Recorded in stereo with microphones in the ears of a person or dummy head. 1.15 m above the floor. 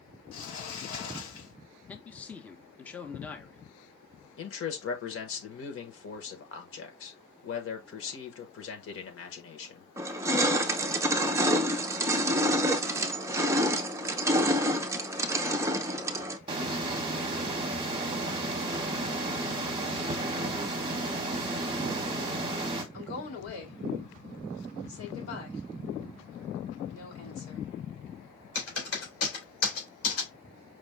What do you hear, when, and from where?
0.3 s a sliding door: 75° left (ahead or behind), 1.3 m
1.9 s a man speaking: 10° left (ahead or behind), 0.7 m
4.4 s a man speaking: 60° left (ahead or behind), 1.2 m
10.0 s crushing: 15° right (ahead or behind), 0.5 m
16.5 s a hiss: 25° right (ahead or behind), 1.0 m
22.9 s a woman speaking: 85° left, 2.5 m
28.6 s typing on a keyboard: 80° left, 2.5 m